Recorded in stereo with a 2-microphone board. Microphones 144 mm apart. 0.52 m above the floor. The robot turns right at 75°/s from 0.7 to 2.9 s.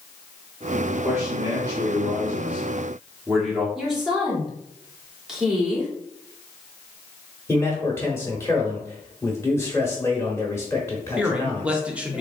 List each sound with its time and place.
0.9 s a man speaking: 10° right (ahead or behind), 1.1 m; by 3.6 s centre (ahead or behind), 1.1 m
3.8 s a woman speaking: 5° right (ahead or behind), 1.6 m
7.5 s a man speaking: 15° left (ahead or behind), 1.1 m
11.2 s a man speaking: 10° right (ahead or behind), 0.7 m